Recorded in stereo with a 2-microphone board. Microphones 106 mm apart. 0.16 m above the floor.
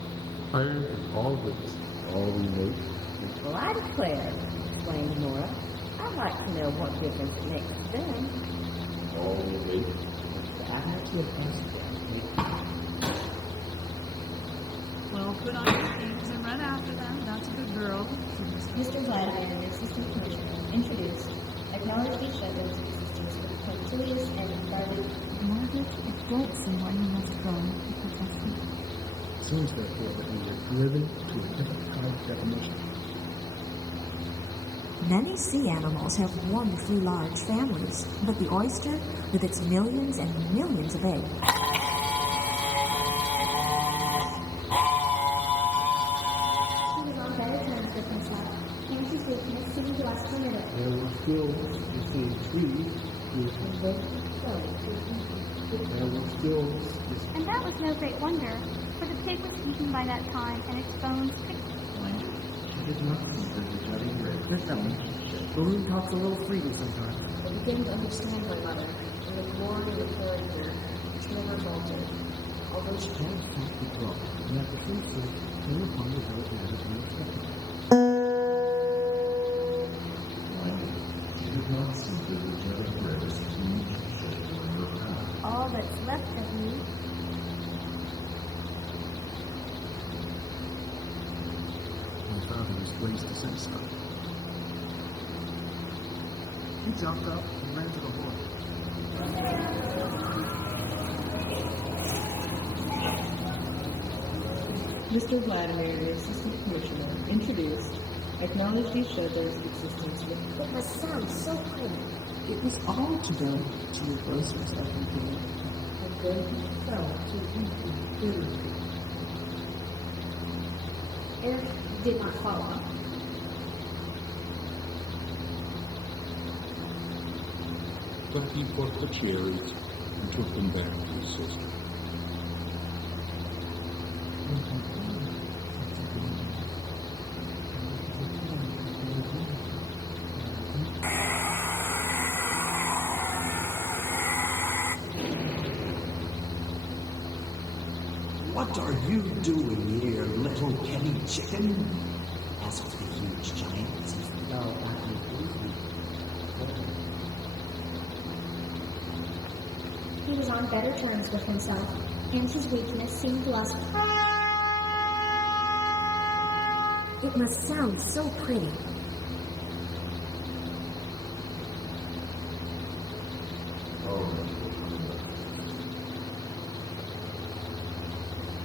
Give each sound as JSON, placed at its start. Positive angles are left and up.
{"t": 0.5, "sound": "a man speaking", "side_deg": 50, "distance_m": 1.9}
{"t": 2.0, "sound": "a man speaking", "side_deg": 40, "distance_m": 2.0}
{"t": 3.4, "sound": "a woman speaking", "side_deg": -15, "distance_m": 4.0}
{"t": 9.1, "sound": "a man speaking", "side_deg": -65, "distance_m": 5.0}
{"t": 10.6, "sound": "a man speaking", "side_deg": -45, "distance_m": 3.5}
{"t": 12.4, "sound": "a door slam", "side_deg": -10, "distance_m": 5.5}
{"t": 15.1, "sound": "a woman speaking", "side_deg": 5, "distance_m": 1.6}
{"t": 18.8, "sound": "a woman speaking", "side_deg": 55, "distance_m": 5.0}
{"t": 25.3, "sound": "a woman speaking", "side_deg": -20, "distance_m": 1.1}
{"t": 29.4, "sound": "a man speaking", "side_deg": -45, "distance_m": 1.9}
{"t": 35.0, "sound": "a woman speaking", "side_deg": 25, "distance_m": 1.5}
{"t": 41.4, "sound": "a camera shutter", "side_deg": 15, "distance_m": 4.0}
{"t": 47.0, "sound": "a woman speaking", "side_deg": -60, "distance_m": 4.0}
{"t": 50.7, "sound": "a man speaking", "side_deg": -65, "distance_m": 3.5}
{"t": 53.6, "sound": "a woman speaking", "side_deg": -40, "distance_m": 5.0}
{"t": 55.9, "sound": "a man speaking", "side_deg": -30, "distance_m": 3.5}
{"t": 57.3, "sound": "a woman speaking", "side_deg": -15, "distance_m": 1.2}
{"t": 61.9, "sound": "a man speaking", "side_deg": 10, "distance_m": 7.5}
{"t": 64.5, "sound": "a man speaking", "side_deg": -20, "distance_m": 2.5}
{"t": 67.4, "sound": "a woman speaking", "side_deg": 40, "distance_m": 6.5}
{"t": 73.2, "sound": "a man speaking", "side_deg": -15, "distance_m": 1.6}
{"t": 77.9, "sound": "a guitar", "side_deg": -30, "distance_m": 1.5}
{"t": 80.5, "sound": "a man speaking", "side_deg": 30, "distance_m": 7.0}
{"t": 85.4, "sound": "a woman speaking", "side_deg": -20, "distance_m": 1.5}
{"t": 92.3, "sound": "a man speaking", "side_deg": 40, "distance_m": 1.7}
{"t": 96.8, "sound": "a man speaking", "side_deg": 35, "distance_m": 1.9}
{"t": 99.1, "sound": "a sneeze", "side_deg": 20, "distance_m": 4.5}
{"t": 105.1, "sound": "a woman speaking", "side_deg": 65, "distance_m": 2.5}
{"t": 110.6, "sound": "a woman speaking", "side_deg": -25, "distance_m": 8.0}
{"t": 112.5, "sound": "a woman speaking", "side_deg": -45, "distance_m": 3.5}
{"t": 116.0, "sound": "a woman speaking", "side_deg": -40, "distance_m": 6.5}
{"t": 121.4, "sound": "a woman speaking", "side_deg": -65, "distance_m": 4.0}
{"t": 128.3, "sound": "a man speaking", "side_deg": 60, "distance_m": 2.5}
{"t": 134.4, "sound": "a woman speaking", "side_deg": -25, "distance_m": 2.5}
{"t": 141.0, "sound": "a hair dryer", "side_deg": 20, "distance_m": 0.9}
{"t": 145.1, "sound": "an explosion", "side_deg": 10, "distance_m": 3.0}
{"t": 148.4, "sound": "a man speaking", "side_deg": -5, "distance_m": 4.5}
{"t": 154.4, "sound": "a man speaking", "side_deg": -50, "distance_m": 4.0}
{"t": 160.3, "sound": "a woman speaking", "side_deg": -60, "distance_m": 3.5}
{"t": 163.9, "sound": "a trumpet", "side_deg": 35, "distance_m": 8.0}
{"t": 167.2, "sound": "a woman speaking", "side_deg": -20, "distance_m": 1.9}
{"t": 174.0, "sound": "a man speaking", "side_deg": -20, "distance_m": 9.0}